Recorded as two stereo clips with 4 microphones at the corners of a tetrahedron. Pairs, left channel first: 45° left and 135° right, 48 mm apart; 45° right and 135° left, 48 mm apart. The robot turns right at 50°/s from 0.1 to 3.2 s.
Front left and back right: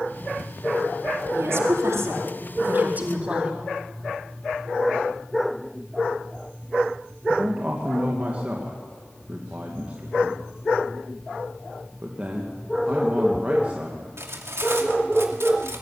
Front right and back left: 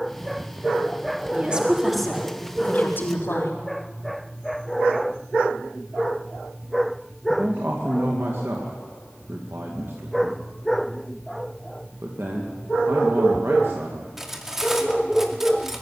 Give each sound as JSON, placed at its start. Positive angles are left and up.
{"t": 1.3, "sound": "a woman speaking", "azimuth_deg": -170, "distance_m": 4.0}
{"t": 7.3, "sound": "a man speaking", "azimuth_deg": 165, "distance_m": 2.0}
{"t": 14.2, "sound": "cutlery clinking", "azimuth_deg": -145, "distance_m": 2.0}